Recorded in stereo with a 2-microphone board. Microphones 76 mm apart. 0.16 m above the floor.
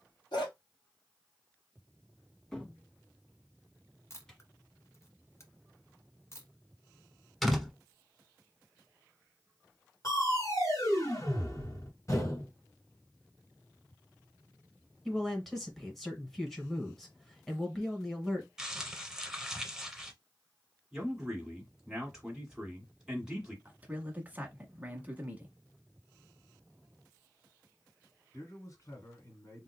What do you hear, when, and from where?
0.3 s a dog barking: 75° left (ahead or behind), 1.6 m
2.5 s a cupboard door: 10° left (ahead or behind), 1.2 m
4.1 s a camera shutter: 40° left (ahead or behind), 0.9 m
7.4 s a door slam: centre (ahead or behind), 0.8 m
10.0 s crushing: 45° left (ahead or behind), 2.5 m
15.1 s a man speaking: 5° left (ahead or behind), 1.4 m
18.6 s crumpling: 5° right (ahead or behind), 0.9 m
20.9 s a man speaking: 5° right (ahead or behind), 1.6 m
23.6 s a man speaking: 20° right (ahead or behind), 1.1 m
28.3 s a man speaking: 45° left (ahead or behind), 2.5 m